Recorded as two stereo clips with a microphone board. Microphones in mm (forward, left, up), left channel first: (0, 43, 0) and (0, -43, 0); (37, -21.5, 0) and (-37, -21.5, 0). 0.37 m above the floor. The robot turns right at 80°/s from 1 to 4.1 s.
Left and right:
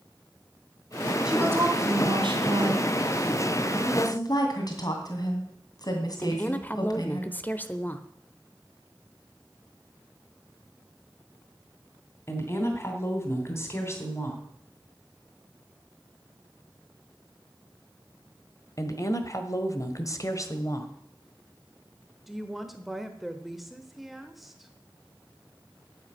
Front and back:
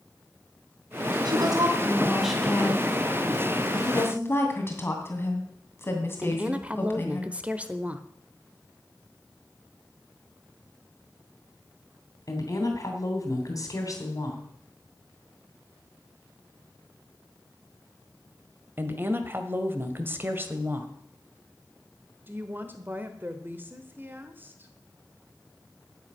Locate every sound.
1.2 s a woman speaking: 170° right, 2.5 m; by 7.2 s 55° left, 2.5 m
6.2 s a woman speaking: 130° left, 0.9 m
12.3 s a woman speaking: 35° left, 3 m
18.8 s a woman speaking: 125° left, 1.6 m
22.3 s a woman speaking: straight behind, 1.1 m